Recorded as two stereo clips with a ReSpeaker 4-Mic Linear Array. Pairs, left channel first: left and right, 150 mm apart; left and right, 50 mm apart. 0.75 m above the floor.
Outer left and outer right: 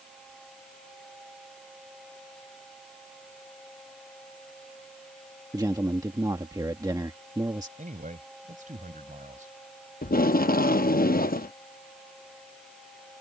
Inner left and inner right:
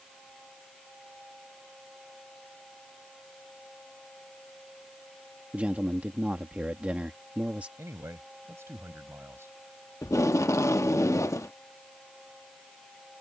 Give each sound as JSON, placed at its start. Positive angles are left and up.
{"t": 5.5, "sound": "a man speaking", "side_deg": -25}
{"t": 7.8, "sound": "a man speaking", "side_deg": -55}
{"t": 10.0, "sound": "tape being pulled", "side_deg": 70}